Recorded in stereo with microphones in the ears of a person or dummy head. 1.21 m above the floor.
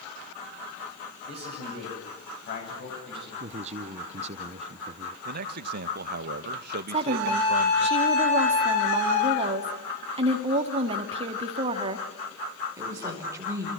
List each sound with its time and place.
1.2 s a man speaking: 50° left (ahead or behind), 7.5 m; by 3.3 s 60° left (ahead or behind), 8 m
3.4 s a man speaking: 35° right (ahead or behind), 0.6 m
5.2 s a man speaking: 50° right (ahead or behind), 0.8 m
6.9 s a woman speaking: 30° right (ahead or behind), 1.9 m
12.8 s a woman speaking: 15° right (ahead or behind), 5 m